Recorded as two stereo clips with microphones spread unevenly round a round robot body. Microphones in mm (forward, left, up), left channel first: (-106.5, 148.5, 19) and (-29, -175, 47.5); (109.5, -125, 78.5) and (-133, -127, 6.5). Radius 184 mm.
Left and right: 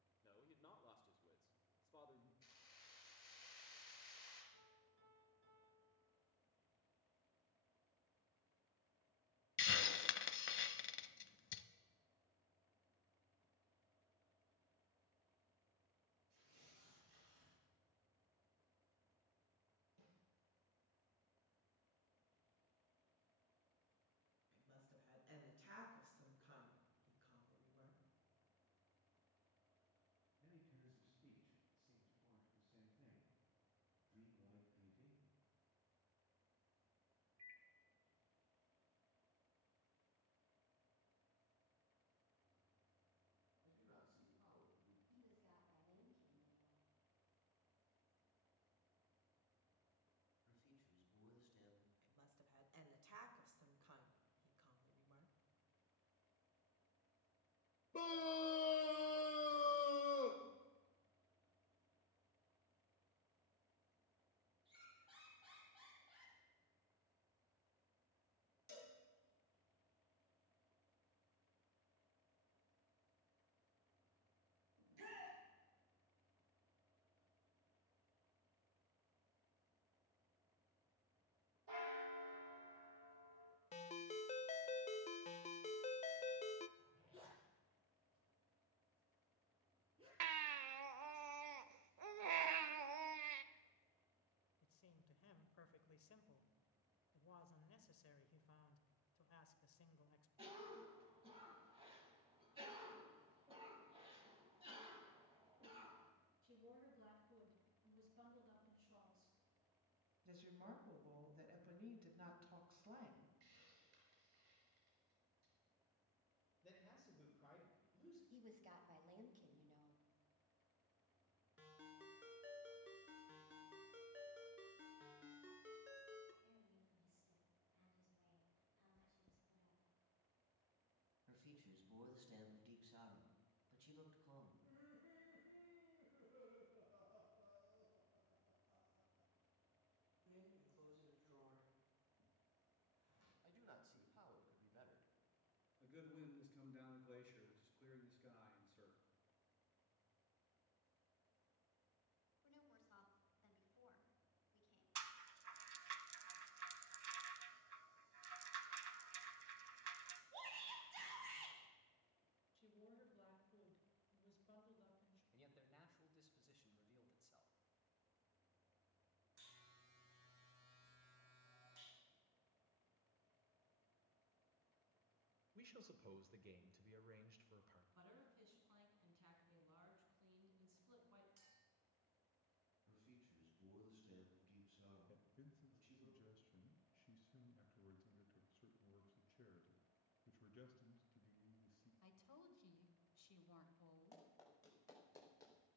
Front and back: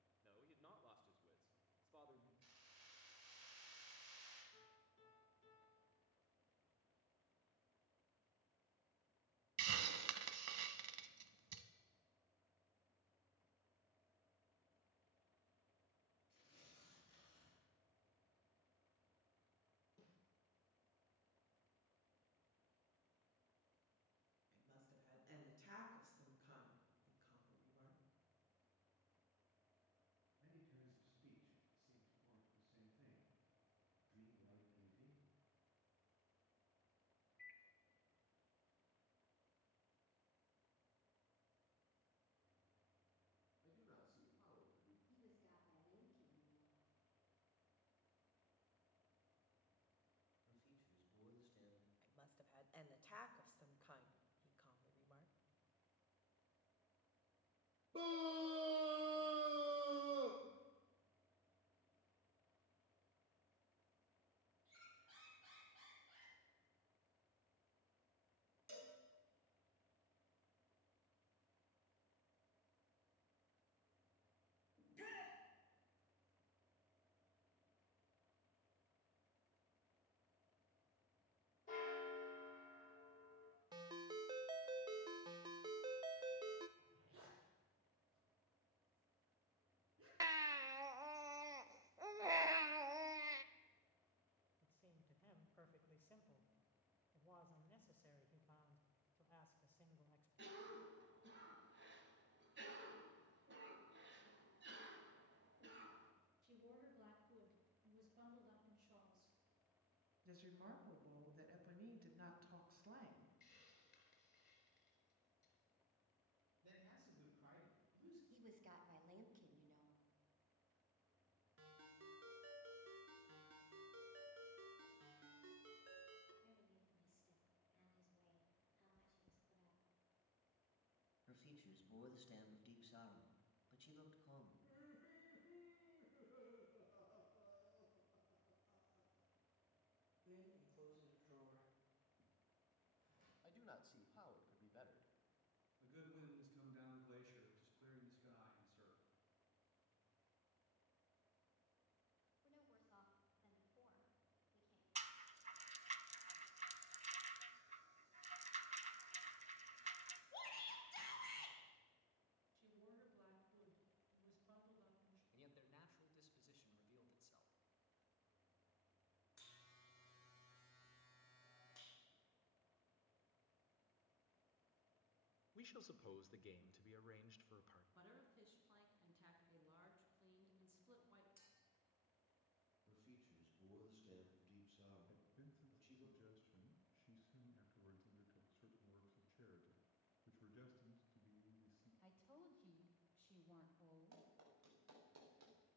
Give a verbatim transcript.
No, he had not lost his wits. His father... must have had an attack of some kind. He can't really run. Many turns of speech seem to point to the same thing. Dreamlike thinking. I do not see the power. He was got by energy. Her features bore the stamp. It must have had an attack of some kind. He calmly remarked. Perfectly simple. It was unnecessary, he found, to ask a single explanation. She wore her black hood and was bundled up in shawls. It is remarkable that Eponine did not talk slang. That Asabou cried, Lucy. He was got by Lambkin, you know. Her features bore the stamp of deep sorrow, but she looked calm. Cleaning and closing a drawer. I do not see how it could be bettered. A good wind has come down the glacier, it is clearing the sky and surf. We're no worse off than before. We can't. She wore her black hood and was bundled up in... And yet their natural disposition revealed itself. We shall suppose the game to be arranged for a part. Butter a fish plank and tack a large, cleaned, and split white... Her features bore the stamp of deep sorrow. At Vincent's suggestion, she soon afterwards undertook certain works of charity, which were destined to be received. I told you she weren't bold.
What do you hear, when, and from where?
0.2 s a man speaking: 150° left, 1.2 m
2.4 s keys jangling: straight behind, 5 m
4.5 s a piano: 65° right, 4 m
9.6 s a hiss: 160° left, 0.7 m
16.3 s tearing paper: 70° right, 8 m
20.0 s a snare drum: 75° right, 6.5 m
24.5 s a woman speaking: 130° right, 6 m
30.4 s a man speaking: 145° right, 7 m
37.4 s a microwave: 50° right, 1.8 m
43.6 s a man speaking: 80° right, 6 m
45.1 s a woman speaking: 60° right, 6 m
50.5 s a man speaking: 60° left, 2.5 m
52.0 s a woman speaking: 95° right, 1.7 m
57.9 s a scream: 150° left, 1.2 m
64.7 s a squeak: 150° right, 8.5 m
68.7 s a cowbell: 140° right, 4.5 m
74.8 s a shout: 85° right, 6.5 m
81.7 s a bell: 55° right, 5.5 m
83.7 s a ringtone: 155° left, 0.6 m
86.8 s a zipper: 150° right, 5.5 m
90.2 s a baby crying: 110° right, 0.7 m
94.6 s a man speaking: 100° left, 1.3 m
100.4 s a cough: 150° right, 2.5 m
106.4 s a woman speaking: 130° right, 8.5 m
110.2 s a woman speaking: 140° right, 2.5 m
113.4 s a hiss: 50° right, 5 m
116.6 s a man speaking: 170° right, 7.5 m
118.3 s a woman speaking: 145° right, 2.5 m
121.6 s a ringtone: 160° right, 2.5 m
126.4 s a woman speaking: 85° right, 10 m
128.9 s chewing: 135° right, 1.9 m
131.3 s a man speaking: 50° right, 3 m
134.6 s laughter: 65° right, 5 m
140.3 s a drawer: 120° right, 5 m
143.4 s a man speaking: 80° right, 2 m
145.8 s a man speaking: 165° right, 5.5 m
152.4 s a woman speaking: 80° left, 2.5 m
154.9 s a rattle: 115° right, 0.8 m
160.3 s a shout: 55° right, 3.5 m
162.6 s a woman speaking: 175° left, 4.5 m
165.3 s a man speaking: 15° left, 1.5 m
169.4 s a buzzer: 85° right, 7 m
175.6 s a man speaking: 25° right, 0.9 m
177.9 s a woman speaking: 105° right, 4 m
181.4 s a clink: 105° right, 3.5 m
182.9 s a man speaking: 115° right, 7 m
185.1 s a man speaking: 50° left, 1.4 m
192.0 s a woman speaking: 100° left, 1.6 m
194.1 s running footsteps: 175° right, 6.5 m